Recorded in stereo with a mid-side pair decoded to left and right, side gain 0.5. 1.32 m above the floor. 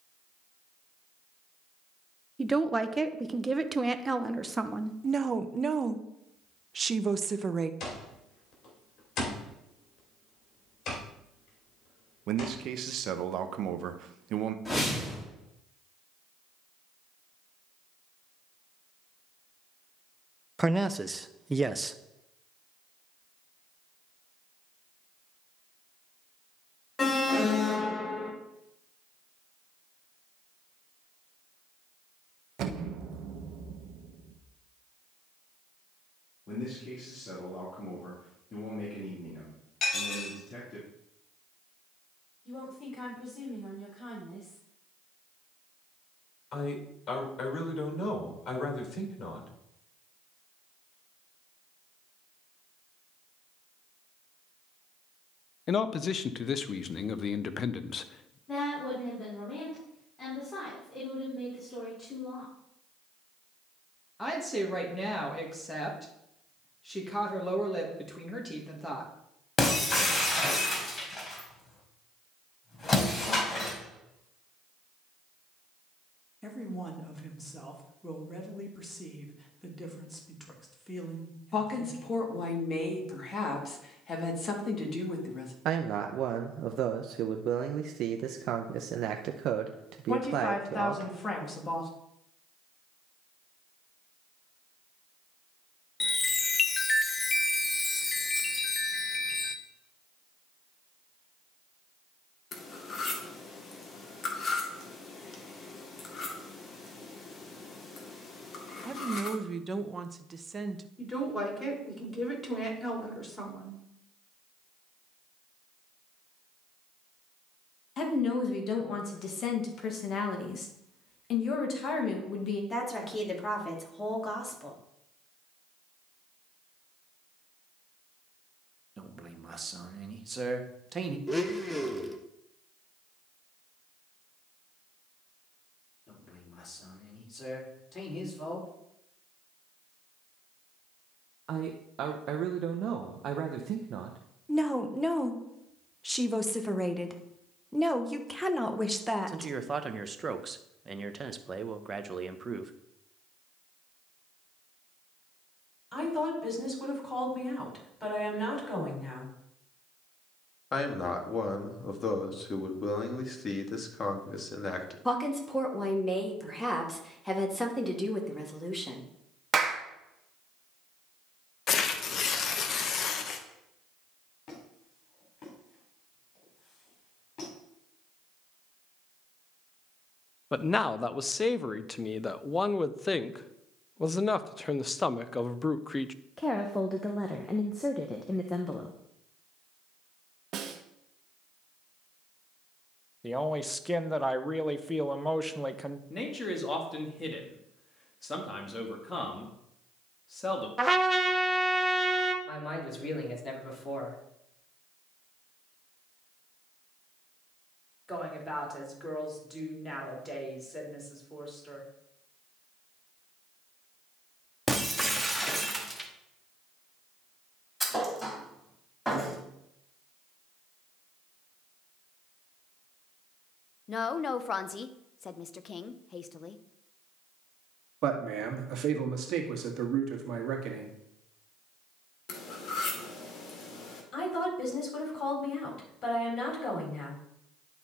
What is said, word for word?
You don't like it? We can give it to Aunt Ellen or someone. No, no, she vociferated. When this case is settled, I'll come over. It won't... Parnassus, yes. When this case is settled, I'll come over. It won't make an evening of it. And then the detective... You won't think I'm presuming on your kindness? I, I, I really don't know. I rather think not. In opposition to this reasoning of the independents... That wouldn't have been romantic, and besides, it would have made the story too long. I'd say right now, except... She caught her lower lip between her teeth and thought. Every one of himself will readily perceive the difference betwixt feeling... Hawkins' port wine may, perhaps, have had something to do with the rest. I am not one of those who would willingly see this Congress enact a code to be applied to all... Twenty-five thousand francs of all... We don't want to descend. You don't like it? We can give it to Aunt Ellen or someone. Heaven knows we don't want to descend to personalities. And your retirement would be... That's Rakhi the Prophet's whole gospel. Don't blame my son any, sir. Teeny. Don't blame my son any, sir. Tain't his fault. I, I, I really don't know. I rather think not. No, no, she vociferated. No, you cannot wish that. Center your thought on your strokes, and your tennis play will gradually improve. I thought business would have called me out, but I am not going now. I am not one of those who would willingly see this Congress enact. Hawkins' port wine may, perhaps, have had something to do with the resolution. But now that was savory to me that one would think was enough to turn the stomach of a brute creature. Kara folded the letter and inserted it in its envelope. The only skin that I really feel emotionally con- Nature is often hidden, sometimes overcome, seldom. My mind was reeling as never before. Going about as girls do nowadays, said Missus Forster. No, no, Phronsie, said Mister King, hastily. But, ma'am, a fatal mistake was at the root of my reckoning. I thought business would have called me out, but I am not going now.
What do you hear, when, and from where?
2.4 s a woman speaking: 15° right, 0.9 m
5.0 s a woman speaking: 35° right, 0.7 m
7.8 s an alarm clock: 65° left, 2.5 m
12.3 s a man speaking: 65° right, 0.9 m
14.7 s a whoosh: 15° left, 4 m
20.6 s a man speaking: 15° right, 0.6 m
27.0 s an alarm: 30° left, 1.2 m
32.6 s an explosion: 65° right, 1.2 m
36.5 s a man speaking: 45° left, 3.5 m
39.8 s dishes clattering: 50° left, 2.5 m
42.5 s a woman speaking: 50° left, 3.5 m
46.5 s a man speaking: 50° left, 4 m
55.7 s a man speaking: 50° left, 0.7 m
58.5 s a woman speaking: 35° left, 4.5 m
64.2 s a woman speaking: 15° left, 2 m
69.6 s breaking glass: 30° left, 3.5 m
76.4 s a man speaking: 5° left, 2.5 m
81.5 s a woman speaking: 40° left, 3 m
85.7 s a man speaking: 65° right, 0.7 m
90.1 s a woman speaking: 35° left, 2.5 m
96.0 s a chime: 30° left, 0.8 m
102.5 s cutlery clinking: 45° left, 2 m
108.8 s a woman speaking: 25° right, 1.0 m
111.0 s a woman speaking: 15° left, 4 m
118.0 s a woman speaking: 55° left, 1.8 m
122.7 s a woman speaking: 20° left, 2.5 m
129.0 s a man speaking: 30° right, 1.6 m
131.3 s a blender: 5° left, 1.2 m
136.1 s a man speaking: 40° left, 5.5 m
141.5 s a man speaking: 60° right, 0.9 m
144.5 s a woman speaking: 5° left, 1.2 m
149.3 s a man speaking: 30° right, 1.0 m
155.9 s a woman speaking: 15° left, 5 m
160.7 s a man speaking: 40° left, 1.8 m
165.1 s a woman speaking: 5° left, 2.5 m
169.5 s a clap: 35° right, 1.4 m
171.7 s tearing paper: 55° left, 0.9 m
174.5 s a squeak: 60° left, 3.5 m
180.5 s a man speaking: 25° left, 0.6 m
186.4 s a woman speaking: 20° left, 1.0 m
190.5 s a snare drum: 60° right, 1.2 m
193.2 s a man speaking: 5° left, 0.9 m
196.1 s a man speaking: 25° left, 2.0 m
200.8 s a trumpet: 5° right, 1.1 m
202.4 s a man speaking: 40° left, 3 m
208.1 s a woman speaking: 5° left, 3.5 m
214.7 s breaking glass: straight ahead, 1.5 m
217.8 s a thud: straight ahead, 3 m
223.9 s a woman speaking: 45° left, 0.8 m
228.0 s a man speaking: 60° right, 1.9 m
232.3 s cutlery clinking: 65° left, 2 m
234.1 s a woman speaking: 55° left, 4 m